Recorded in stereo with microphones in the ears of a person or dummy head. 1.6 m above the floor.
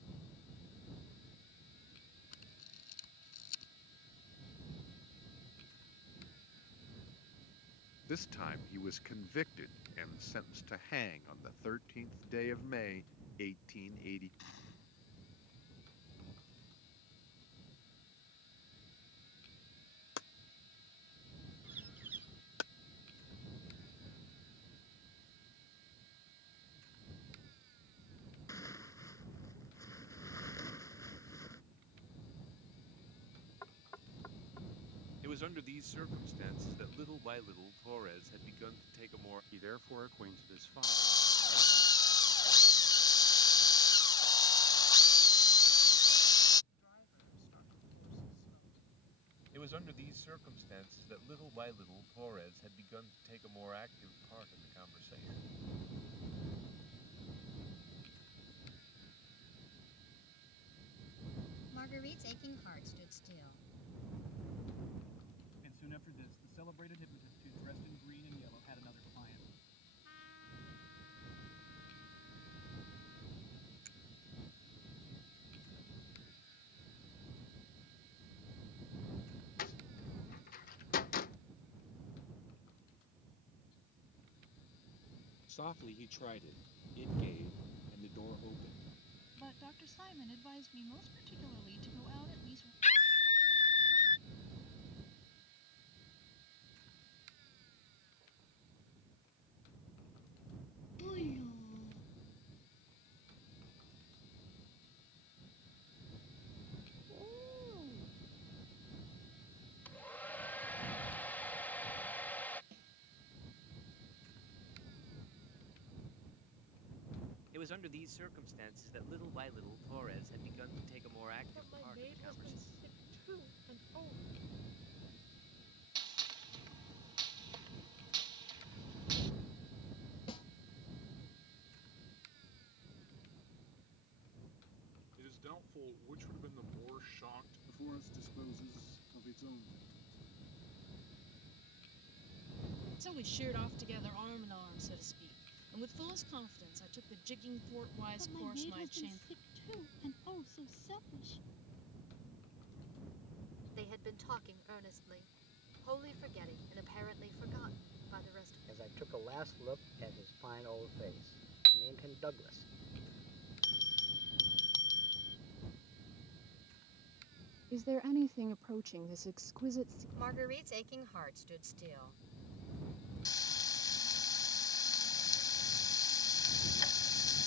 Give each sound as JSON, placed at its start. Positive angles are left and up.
{"t": 2.3, "sound": "a camera shutter", "side_deg": 55}
{"t": 8.1, "sound": "a man speaking", "side_deg": 55}
{"t": 14.4, "sound": "a gunshot", "side_deg": 75}
{"t": 20.2, "sound": "chopping", "side_deg": 80}
{"t": 21.6, "sound": "a bird", "side_deg": -10}
{"t": 28.5, "sound": "tearing paper", "side_deg": 20}
{"t": 33.6, "sound": "knocking", "side_deg": 15}
{"t": 35.2, "sound": "a man speaking", "side_deg": -45}
{"t": 39.5, "sound": "a man speaking", "side_deg": -75}
{"t": 40.8, "sound": "a drill", "side_deg": 25}
{"t": 46.7, "sound": "a woman speaking", "side_deg": 80}
{"t": 49.5, "sound": "a man speaking", "side_deg": -15}
{"t": 61.7, "sound": "a woman speaking", "side_deg": 60}
{"t": 65.6, "sound": "a man speaking", "side_deg": 45}
{"t": 70.0, "sound": "a trumpet", "side_deg": 85}
{"t": 73.8, "sound": "a finger snap", "side_deg": -55}
{"t": 79.6, "sound": "a door slam", "side_deg": 50}
{"t": 85.5, "sound": "a man speaking", "side_deg": 40}
{"t": 89.4, "sound": "a woman speaking", "side_deg": 0}
{"t": 92.8, "sound": "a scream", "side_deg": 40}
{"t": 101.0, "sound": "a child speaking", "side_deg": 40}
{"t": 107.1, "sound": "a cat meowing", "side_deg": -25}
{"t": 109.8, "sound": "a hair dryer", "side_deg": 10}
{"t": 112.7, "sound": "a snare drum", "side_deg": -55}
{"t": 117.5, "sound": "a man speaking", "side_deg": -45}
{"t": 121.5, "sound": "a woman speaking", "side_deg": -70}
{"t": 126.0, "sound": "a gunshot", "side_deg": -30}
{"t": 130.3, "sound": "a snare drum", "side_deg": 30}
{"t": 135.2, "sound": "a man speaking", "side_deg": -55}
{"t": 137.7, "sound": "a man speaking", "side_deg": 80}
{"t": 143.0, "sound": "a woman speaking", "side_deg": -45}
{"t": 148.2, "sound": "a woman speaking", "side_deg": 35}
{"t": 153.8, "sound": "a woman speaking", "side_deg": -70}
{"t": 158.7, "sound": "a man speaking", "side_deg": -20}
{"t": 161.7, "sound": "a piano", "side_deg": -60}
{"t": 163.6, "sound": "a bell", "side_deg": 20}
{"t": 167.7, "sound": "a woman speaking", "side_deg": -20}
{"t": 170.2, "sound": "a woman speaking", "side_deg": -50}
{"t": 173.2, "sound": "frying", "side_deg": 20}